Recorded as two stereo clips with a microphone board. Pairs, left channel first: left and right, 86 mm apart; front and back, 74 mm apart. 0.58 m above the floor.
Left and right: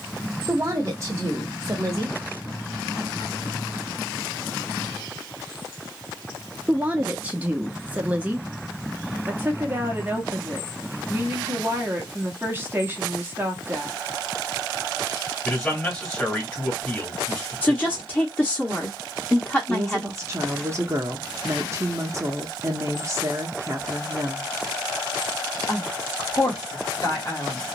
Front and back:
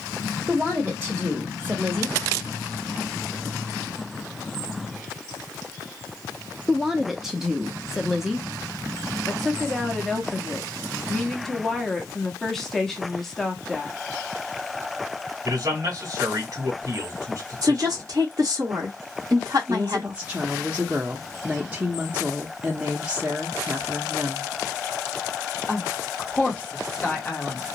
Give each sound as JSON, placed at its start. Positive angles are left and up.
{"t": 0.5, "sound": "a woman speaking", "azimuth_deg": -125, "distance_m": 1.0}
{"t": 6.7, "sound": "a woman speaking", "azimuth_deg": -105, "distance_m": 0.6}
{"t": 9.3, "sound": "a woman speaking", "azimuth_deg": -80, "distance_m": 1.1}
{"t": 15.4, "sound": "a man speaking", "azimuth_deg": 150, "distance_m": 1.7}
{"t": 17.6, "sound": "a woman speaking", "azimuth_deg": 155, "distance_m": 0.9}
{"t": 19.7, "sound": "a woman speaking", "azimuth_deg": -120, "distance_m": 0.8}
{"t": 25.7, "sound": "a woman speaking", "azimuth_deg": 60, "distance_m": 1.6}